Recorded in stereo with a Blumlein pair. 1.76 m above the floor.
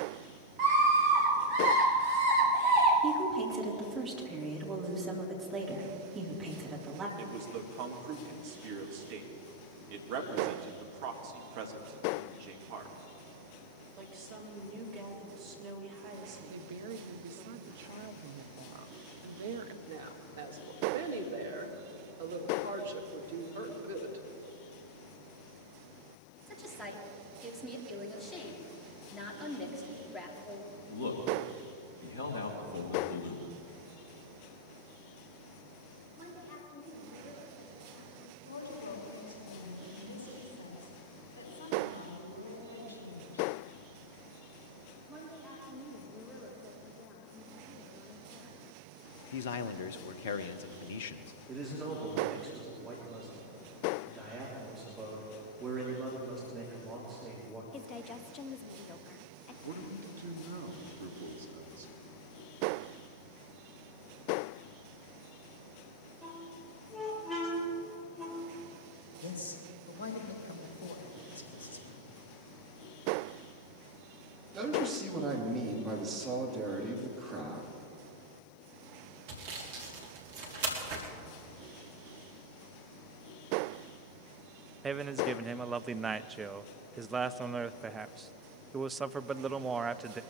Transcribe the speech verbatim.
He who paints it at the first period will lose some of its later. He who paints it at the left. It was the Concrucan Spear of State. It represented the proxy present in Jake Park. Like some new gathered snowy hyacinth buried beside the child in the farm. There and now, as for many there, a little hardship would do her good. Such a sight gives me a feeling of shame, not unmixed with wrathful. Look, he held out for the people. These islanders were carrions of Phoenicians. It is noble mixed with white muslin. Diaphanous abode, wherein mother must make a long stay water. His digestion was mediocre. What are we to do now, Ripples asked? Yes, but why didn't it come before? Don't you see what I mean by the solidarity of the crowd? Heaven has given him a lovely night, Jill. His last on earth, perhaps. He will suffer but little more after,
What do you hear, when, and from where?
0.6 s a scream: 40° right, 5.5 m
3.0 s a woman speaking: 20° right, 4 m
7.2 s a man speaking: 50° right, 2 m
14.0 s a woman speaking: 40° right, 4 m
16.5 s a woman speaking: 60° right, 0.9 m
19.9 s a woman speaking: 70° right, 2 m
26.5 s a woman speaking: 20° left, 3.5 m
30.9 s a man speaking: 60° left, 3 m
36.2 s a woman speaking: 25° left, 6 m
38.4 s a woman speaking: 65° left, 5.5 m
45.1 s a woman speaking: 15° left, 3 m
49.3 s a man speaking: 60° left, 0.8 m
51.5 s a man speaking: 20° right, 3.5 m
57.7 s a woman speaking: 30° left, 1.1 m
59.6 s a man speaking: 70° right, 1.9 m
66.2 s a squeak: 10° left, 4 m
69.2 s a man speaking: 65° left, 2 m
74.5 s a man speaking: 25° right, 4 m
79.3 s sawing: 50° right, 3 m
84.8 s a man speaking: 15° right, 0.6 m